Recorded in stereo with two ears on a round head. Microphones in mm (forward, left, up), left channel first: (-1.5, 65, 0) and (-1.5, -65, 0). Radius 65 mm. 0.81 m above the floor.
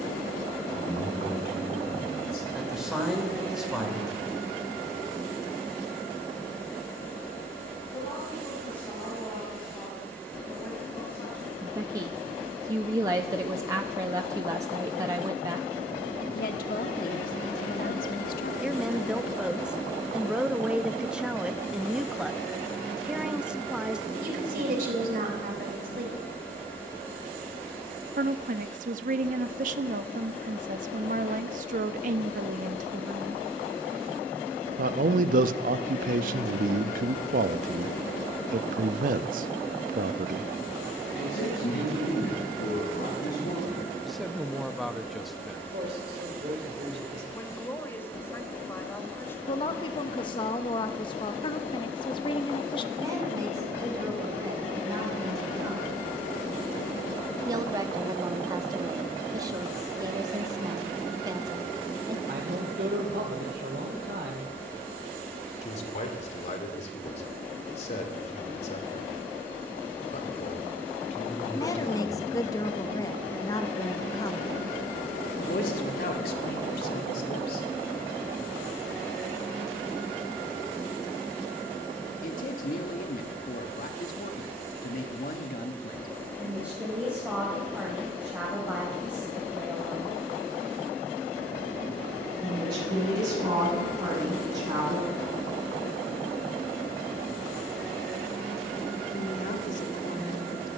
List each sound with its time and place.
0.7 s a man speaking: 75° left (ahead or behind), 7.5 m
2.5 s a man speaking: 5° right (ahead or behind), 3.5 m
7.9 s a woman speaking: 15° left (ahead or behind), 5.5 m
11.6 s a woman speaking: 25° right (ahead or behind), 0.7 m
16.4 s a woman speaking: 65° left (ahead or behind), 1.4 m
18.6 s a woman speaking: 5° right (ahead or behind), 0.7 m
24.1 s a woman speaking: 65° right (ahead or behind), 4.5 m
28.2 s a woman speaking: 55° right (ahead or behind), 0.7 m
34.8 s a man speaking: 60° right (ahead or behind), 0.6 m
41.1 s a man speaking: 60° left (ahead or behind), 6.5 m
44.0 s a man speaking: centre (ahead or behind), 0.7 m
45.7 s a man speaking: 40° right (ahead or behind), 2.5 m
47.3 s a woman speaking: 15° left (ahead or behind), 1.7 m
49.5 s a woman speaking: 35° left (ahead or behind), 0.7 m
51.4 s a woman speaking: 35° left (ahead or behind), 1.0 m
53.0 s a woman speaking: 25° right (ahead or behind), 5.5 m
57.5 s a woman speaking: 25° right (ahead or behind), 1.0 m
62.3 s a man speaking: 75° right (ahead or behind), 2.5 m
65.6 s a man speaking: 50° left (ahead or behind), 2.5 m
71.5 s a woman speaking: 25° left (ahead or behind), 1.0 m
75.4 s a man speaking: 70° left (ahead or behind), 2.5 m
82.2 s a man speaking: 60° left (ahead or behind), 1.4 m
86.4 s a woman speaking: 10° right (ahead or behind), 4 m
92.4 s a woman speaking: 30° right (ahead or behind), 8 m
99.1 s a woman speaking: 55° left (ahead or behind), 1.6 m